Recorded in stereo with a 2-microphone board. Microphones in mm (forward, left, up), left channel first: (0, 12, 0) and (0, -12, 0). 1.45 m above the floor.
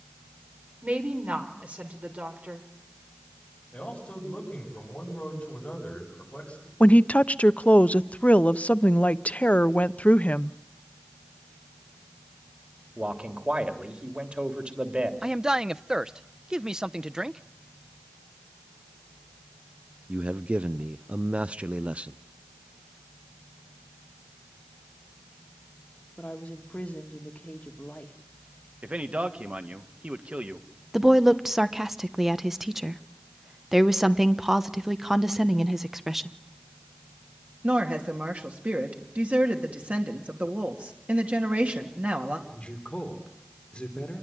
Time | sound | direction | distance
0.8 | a woman speaking | 75° right (ahead or behind) | 4.5 m
3.7 | a man speaking | 55° left (ahead or behind) | 8 m
6.8 | a woman speaking | 70° left (ahead or behind) | 0.8 m
13.0 | a man speaking | 50° right (ahead or behind) | 3 m
15.2 | a man speaking | 30° right (ahead or behind) | 0.6 m
20.1 | a man speaking | 55° right (ahead or behind) | 0.6 m
26.2 | a woman speaking | 80° left | 2 m
28.8 | a man speaking | 60° right (ahead or behind) | 1.9 m
30.9 | a woman speaking | 10° right (ahead or behind) | 1.0 m
37.6 | a woman speaking | 85° right | 2.5 m
42.5 | a man speaking | 45° left (ahead or behind) | 4 m